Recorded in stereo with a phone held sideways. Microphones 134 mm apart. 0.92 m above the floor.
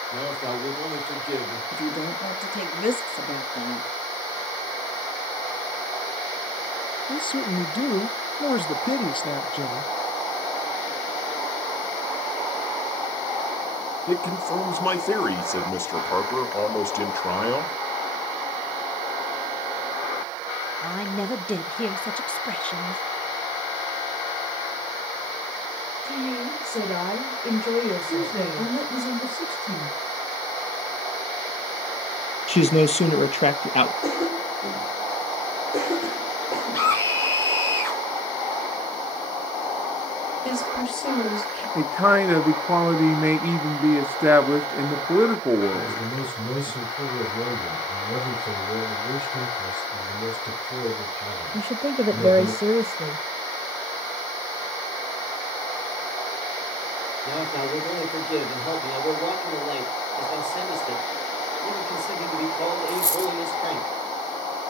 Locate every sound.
0.1 s a man speaking: 15° right (ahead or behind), 1.9 m
1.7 s a woman speaking: 70° left (ahead or behind), 1.5 m
7.1 s a man speaking: 35° left (ahead or behind), 0.5 m
14.1 s a man speaking: 20° left (ahead or behind), 0.9 m
20.8 s a woman speaking: 10° left (ahead or behind), 0.5 m
26.0 s a woman speaking: 25° left (ahead or behind), 3 m
28.1 s a woman speaking: 30° left (ahead or behind), 4 m
32.5 s a man speaking: 50° left (ahead or behind), 0.6 m
34.0 s a cough: 20° right (ahead or behind), 2.5 m
36.7 s a scream: 20° left (ahead or behind), 2.5 m
40.5 s a woman speaking: 5° left (ahead or behind), 4 m
41.8 s a man speaking: 15° right (ahead or behind), 0.6 m
45.7 s a man speaking: 35° left (ahead or behind), 4.5 m
51.5 s a woman speaking: 25° right (ahead or behind), 0.5 m
57.2 s a man speaking: 55° left (ahead or behind), 3.5 m
62.9 s a dropped coin: 25° left (ahead or behind), 1.1 m